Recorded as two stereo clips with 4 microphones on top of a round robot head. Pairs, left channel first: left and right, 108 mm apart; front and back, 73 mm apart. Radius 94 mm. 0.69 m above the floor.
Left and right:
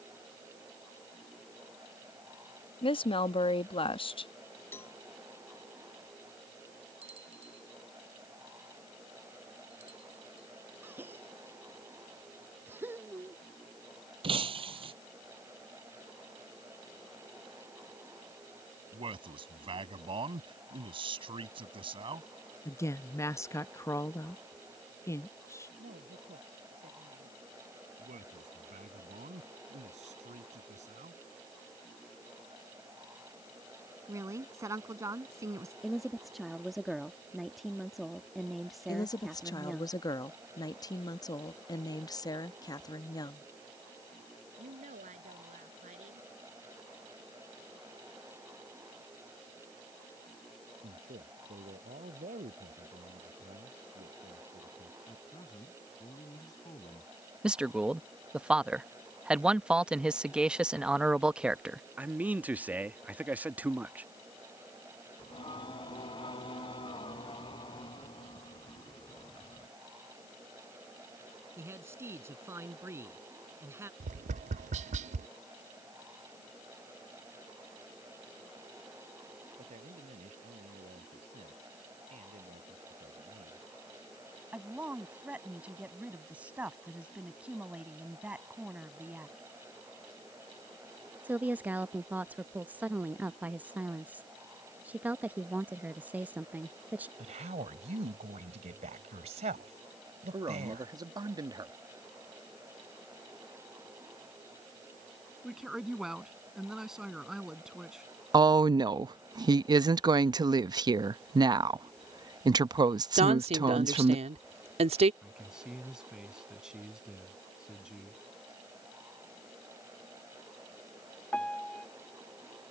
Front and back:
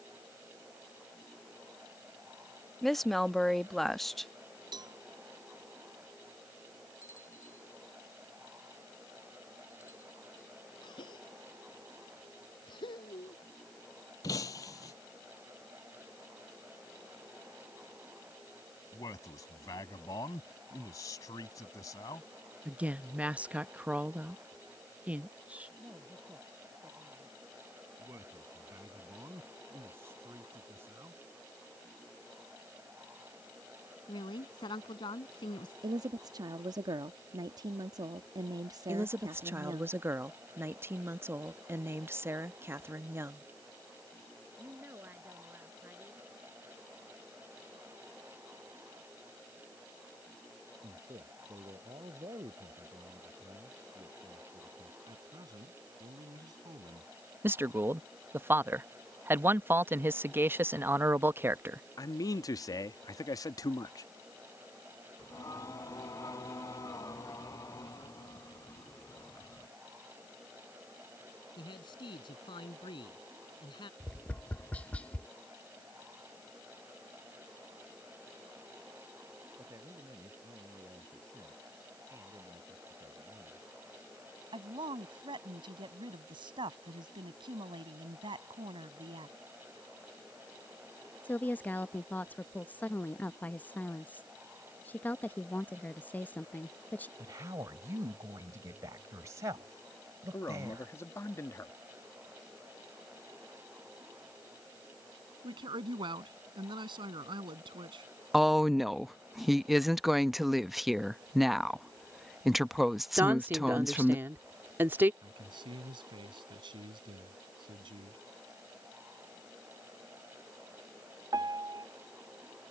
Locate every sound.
2.8 s a woman speaking: 85° left
4.7 s a cowbell: 165° left
7.0 s a bell: 60° right
10.8 s a gasp: 20° right
14.2 s breaking glass: 50° right
18.9 s a man speaking: 50° right
22.6 s a woman speaking: 125° left
25.8 s a woman speaking: 105° right
28.0 s a man speaking: 115° right
34.1 s a woman speaking: 25° right
35.8 s a woman speaking: straight behind
38.9 s a woman speaking: 135° left
44.6 s a woman speaking: 110° right
50.8 s a man speaking: 125° right
55.1 s a man speaking: 150° left
57.4 s a man speaking: 165° right
62.0 s a man speaking: 15° right
65.2 s singing: 45° left
71.6 s a man speaking: 20° right
74.0 s tapping: 75° right
79.6 s a man speaking: 120° right
84.5 s a woman speaking: 170° right
91.2 s a woman speaking: 30° right
97.2 s a woman speaking: 120° right
100.3 s a man speaking: 45° right
105.4 s a woman speaking: 175° right
108.3 s a woman speaking: 90° right
113.2 s a woman speaking: 115° right
115.2 s a man speaking: 175° right
121.3 s a piano: 170° left